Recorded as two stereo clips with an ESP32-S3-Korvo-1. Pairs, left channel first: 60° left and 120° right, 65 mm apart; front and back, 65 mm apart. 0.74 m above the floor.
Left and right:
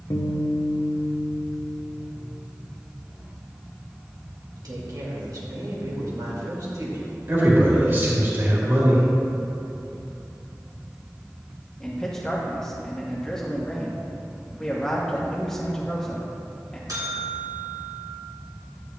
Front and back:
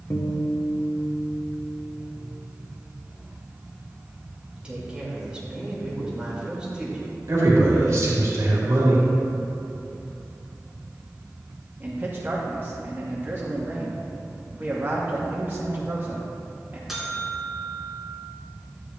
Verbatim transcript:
Take care of this baby with my first duty. Everybody seems to have money. In pitch darkness and in a drizzling rain, we arrived at New Santa Rosa.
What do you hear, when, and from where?
0.1 s a guitar: 50° left, 1.0 m
4.6 s a woman speaking: 105° right, 2 m
7.3 s a man speaking: 165° right, 1.9 m
11.8 s a man speaking: 140° left, 1.0 m
16.9 s a buzzer: 95° right, 2 m